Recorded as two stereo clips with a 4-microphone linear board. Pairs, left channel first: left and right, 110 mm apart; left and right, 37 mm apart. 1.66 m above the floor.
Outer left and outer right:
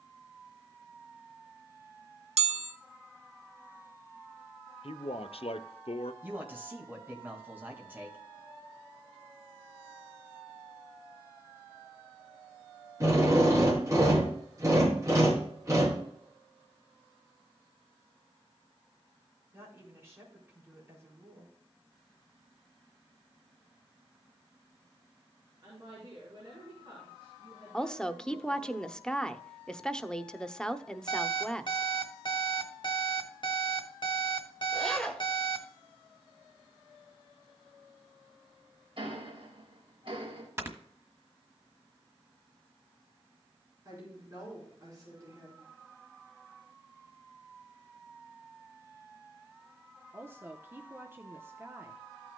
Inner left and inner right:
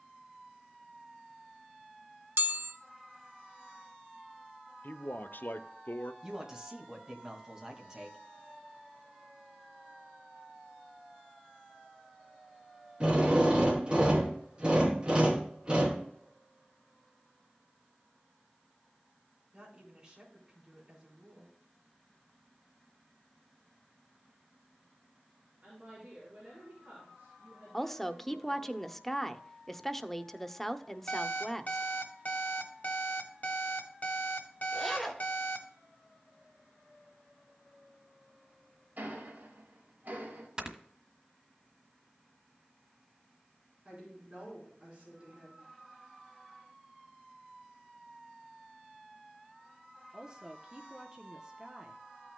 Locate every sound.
2.4 s a chime: 85° right, 1.0 m
4.8 s a man speaking: 65° left (ahead or behind), 0.6 m
6.2 s a man speaking: 20° right (ahead or behind), 2 m
13.0 s a drill: 30° right (ahead or behind), 3 m
19.5 s a woman speaking: 25° right (ahead or behind), 4 m
25.6 s a woman speaking: 35° right (ahead or behind), 5 m
27.7 s a woman speaking: 5° left (ahead or behind), 0.7 m
31.1 s an alarm clock: 50° left (ahead or behind), 1.5 m
34.7 s a zipper: 10° left (ahead or behind), 1.4 m
39.0 s ticking: 60° right (ahead or behind), 3 m
40.6 s snoring: 25° right (ahead or behind), 1.4 m
43.9 s a woman speaking: 35° right (ahead or behind), 5.5 m
50.1 s a woman speaking: 20° right (ahead or behind), 0.8 m